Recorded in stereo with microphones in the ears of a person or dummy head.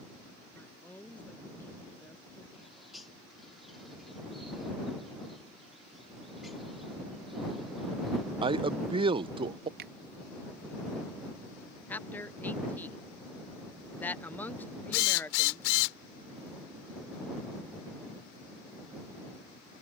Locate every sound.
0.5 s a woman speaking: 10° left (ahead or behind)
2.5 s a bird: 5° right (ahead or behind)
8.4 s a man speaking: 30° right (ahead or behind)
9.8 s a finger snap: 55° right (ahead or behind)
11.9 s a man speaking: 15° left (ahead or behind)
14.9 s a drill: 65° left (ahead or behind)